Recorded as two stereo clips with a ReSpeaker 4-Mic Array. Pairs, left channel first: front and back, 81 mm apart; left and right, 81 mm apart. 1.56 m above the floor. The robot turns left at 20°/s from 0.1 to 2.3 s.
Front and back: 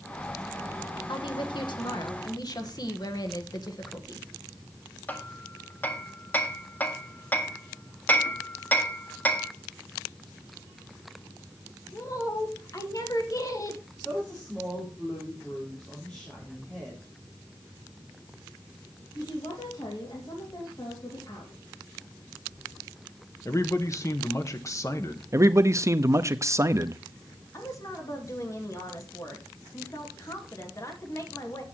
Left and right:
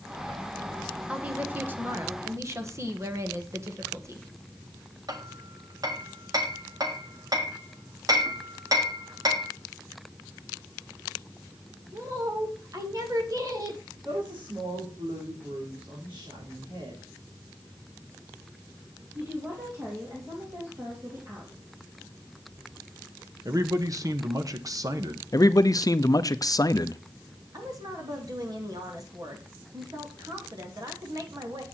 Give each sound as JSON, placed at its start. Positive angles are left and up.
{"t": 1.1, "sound": "a woman speaking", "azimuth_deg": -10, "distance_m": 1.7}
{"t": 5.1, "sound": "hammering", "azimuth_deg": -65, "distance_m": 1.5}
{"t": 11.9, "sound": "a woman speaking", "azimuth_deg": -45, "distance_m": 2.5}
{"t": 14.1, "sound": "a woman speaking", "azimuth_deg": -80, "distance_m": 4.0}
{"t": 19.1, "sound": "a woman speaking", "azimuth_deg": -30, "distance_m": 3.0}
{"t": 23.4, "sound": "a man speaking", "azimuth_deg": -50, "distance_m": 1.3}
{"t": 25.3, "sound": "a man speaking", "azimuth_deg": 130, "distance_m": 0.7}
{"t": 27.5, "sound": "a woman speaking", "azimuth_deg": -50, "distance_m": 3.0}